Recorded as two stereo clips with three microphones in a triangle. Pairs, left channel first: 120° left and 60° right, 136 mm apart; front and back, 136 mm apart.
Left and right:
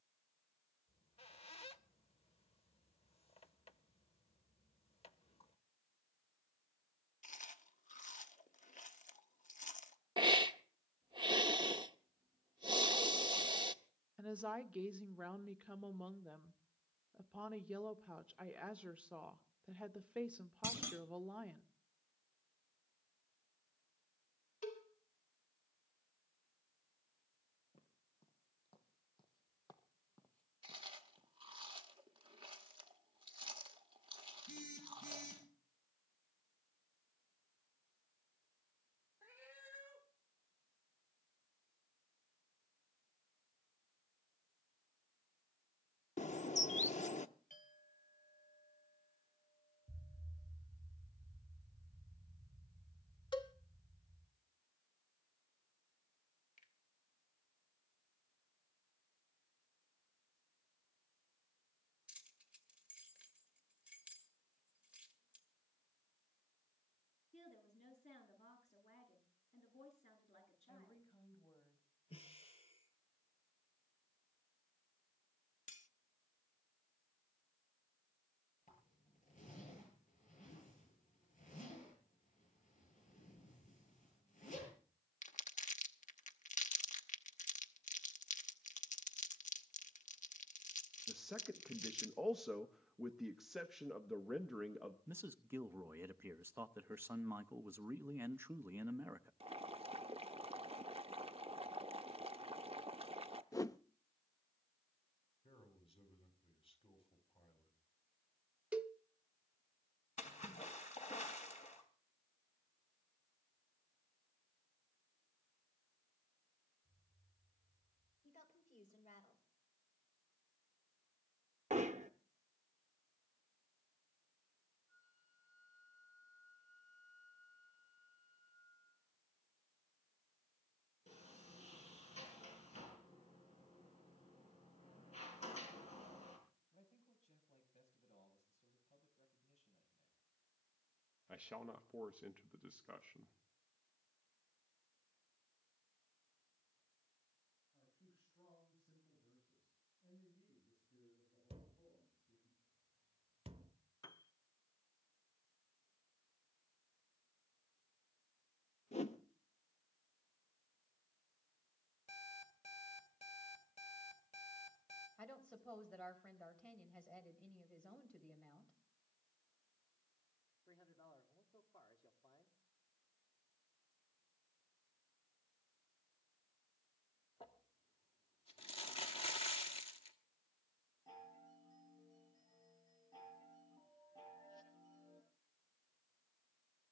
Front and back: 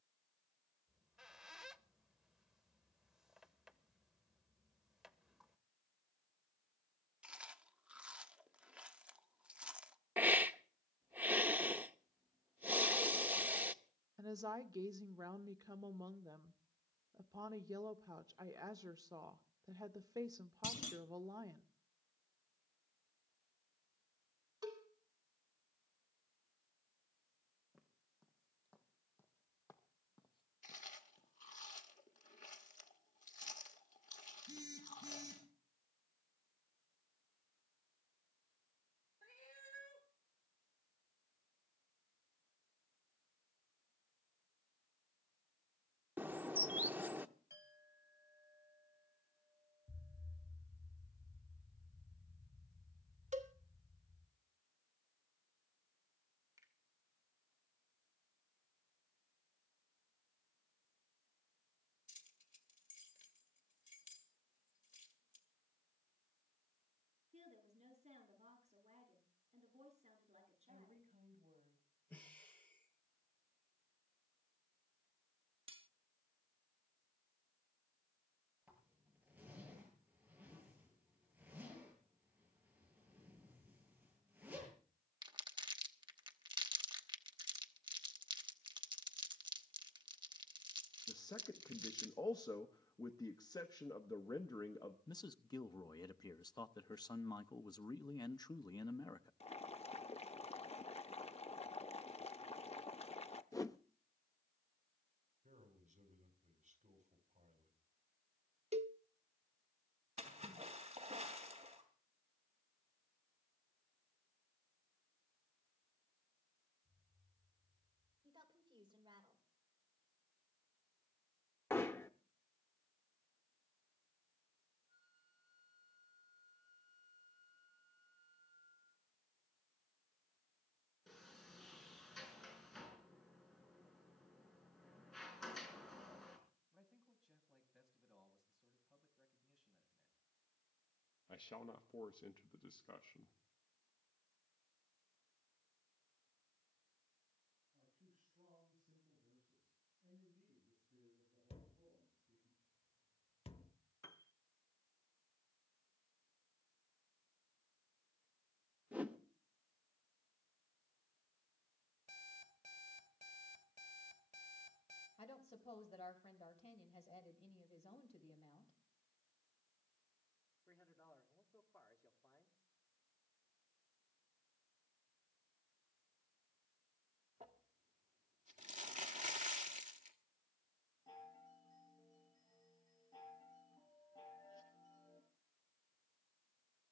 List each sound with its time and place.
0.9 s a squeak: 95° left, 0.7 m
7.2 s chewing: 100° left, 0.7 m
10.2 s a hiss: 105° right, 0.6 m
14.2 s a woman speaking: 135° right, 0.9 m
20.6 s a clunk: 10° left, 1.4 m
24.6 s a cowbell: 125° left, 3.5 m
27.7 s footsteps: 90° left, 2.5 m; by 31.3 s 10° left, 1.3 m
30.6 s chewing: 10° right, 1.3 m
34.5 s a phone buzzing: 120° left, 6 m
39.2 s a cat meowing: 15° left, 1.4 m
46.2 s a bird: 105° left, 0.6 m
47.5 s a clink: 115° left, 3.5 m
49.9 s an explosion: 35° right, 1.3 m
53.3 s a cowbell: 170° left, 1.1 m
56.6 s a finger snap: 115° left, 2.5 m
62.1 s keys jangling: 20° left, 2 m
67.3 s a woman speaking: 150° left, 9 m
70.7 s a woman speaking: 170° left, 5 m
72.1 s breathing: 75° left, 3 m
75.7 s cutlery clinking: 135° left, 0.8 m
78.7 s a zipper: 100° left, 9.5 m
85.2 s crumpling: 130° left, 1.1 m
91.1 s a man speaking: 25° left, 1.0 m
95.1 s a man speaking: 5° right, 0.7 m
99.4 s boiling: 25° right, 0.6 m
103.5 s a whoosh: 60° left, 0.5 m
105.4 s a man speaking: 165° left, 4 m
108.7 s a cowbell: 140° right, 0.5 m
110.2 s a splash: 150° left, 3.5 m
116.8 s an explosion: 160° left, 6.5 m
118.2 s a woman speaking: 130° left, 4 m
121.7 s hammering: 70° right, 0.6 m
124.9 s a flute: 150° left, 4.5 m
131.1 s a sliding door: 85° left, 6 m
136.7 s a man speaking: 90° left, 5.5 m
141.3 s a man speaking: 15° left, 0.8 m
147.7 s a man speaking: 170° left, 10 m
151.5 s a thud: 30° right, 0.8 m
154.0 s a piano: 60° left, 0.8 m
158.9 s a whoosh: 105° left, 0.9 m
162.1 s an alarm clock: 150° left, 2.5 m
165.2 s a woman speaking: 40° left, 4 m
170.7 s a man speaking: 70° left, 2.5 m
177.4 s crumpling: 165° left, 1.8 m
181.1 s a chime: 60° left, 9.5 m